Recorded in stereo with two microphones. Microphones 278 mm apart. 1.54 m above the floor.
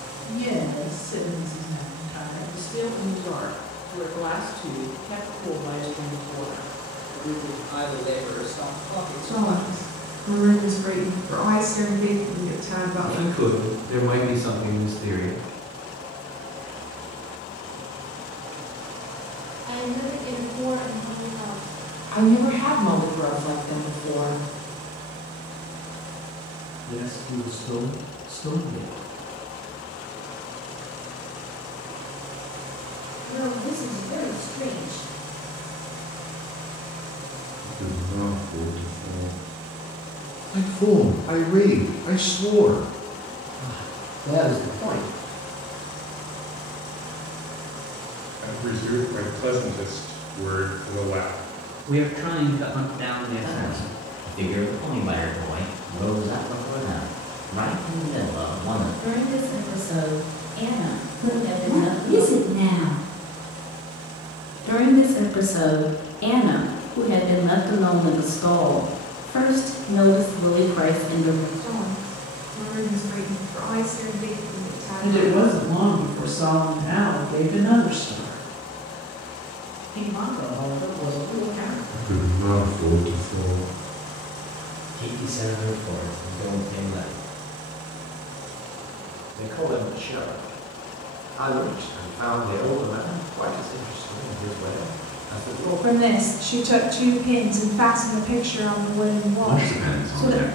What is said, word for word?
Yes, said Missus McIntyre. The still in the dark, through a glass tube, kept cool by a stream of water. A group of idle laborers stopped talking so much. Maroon was waiting for eyes staring vacantly at Tad Butler. He could. There might be something in this theory. I never get bored and hungry enough. I never had mullet growth like them before. Yes, he was still, still there. No, this is very strange. It is not beautiful. I fooled, I raved, I swore. That is the point. I've reserved my pleasantest word for the laugh. We are trying to hunt down the assassin. The figure of the pony buyer boy rose up before them, right in the middle of one of them. During this episode, Anna could have been up. What is it now? During this episode, Anna, who had been left alone in the stall, first noticed Willie Price in the room. Maroon was waiting for eyes staring vacantly at Tad. And it wasn't long before Solomon Owl gave another star. King Mongo, however, was a little character. I could not afford to fall. Katie sent her reports and don't pay money. They call him the sheriff. I looked and found the older man quite as interesting in his way as the dwarf. From this, she took two pins and fastened the picture on the wooden wall. So that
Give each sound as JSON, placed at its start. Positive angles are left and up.
{"t": 0.2, "sound": "a woman speaking", "side_deg": 70, "distance_m": 0.7}
{"t": 2.5, "sound": "a woman speaking", "side_deg": 15, "distance_m": 0.7}
{"t": 7.1, "sound": "a man speaking", "side_deg": 65, "distance_m": 1.0}
{"t": 9.2, "sound": "a woman speaking", "side_deg": -45, "distance_m": 0.6}
{"t": 13.0, "sound": "a man speaking", "side_deg": -55, "distance_m": 0.9}
{"t": 19.7, "sound": "a woman speaking", "side_deg": -20, "distance_m": 0.5}
{"t": 22.1, "sound": "a woman speaking", "side_deg": 75, "distance_m": 0.9}
{"t": 26.9, "sound": "a man speaking", "side_deg": 55, "distance_m": 1.2}
{"t": 33.2, "sound": "a woman speaking", "side_deg": 50, "distance_m": 0.9}
{"t": 37.6, "sound": "a man speaking", "side_deg": -50, "distance_m": 0.7}
{"t": 40.5, "sound": "a man speaking", "side_deg": 15, "distance_m": 0.6}
{"t": 43.6, "sound": "a man speaking", "side_deg": 25, "distance_m": 0.8}
{"t": 48.4, "sound": "a man speaking", "side_deg": -40, "distance_m": 0.7}
{"t": 51.9, "sound": "a man speaking", "side_deg": -55, "distance_m": 0.5}
{"t": 53.4, "sound": "a man speaking", "side_deg": -25, "distance_m": 1.0}
{"t": 59.0, "sound": "a woman speaking", "side_deg": -30, "distance_m": 1.2}
{"t": 61.2, "sound": "a woman speaking", "side_deg": -80, "distance_m": 0.9}
{"t": 64.7, "sound": "a woman speaking", "side_deg": 80, "distance_m": 0.7}
{"t": 71.6, "sound": "a woman speaking", "side_deg": -5, "distance_m": 1.0}
{"t": 75.0, "sound": "a woman speaking", "side_deg": -35, "distance_m": 1.4}
{"t": 80.0, "sound": "a man speaking", "side_deg": 55, "distance_m": 0.8}
{"t": 81.9, "sound": "a man speaking", "side_deg": -75, "distance_m": 0.7}
{"t": 85.0, "sound": "a man speaking", "side_deg": -35, "distance_m": 1.3}
{"t": 89.4, "sound": "a man speaking", "side_deg": -70, "distance_m": 0.7}
{"t": 95.8, "sound": "a woman speaking", "side_deg": -65, "distance_m": 0.5}
{"t": 99.4, "sound": "a man speaking", "side_deg": -60, "distance_m": 0.7}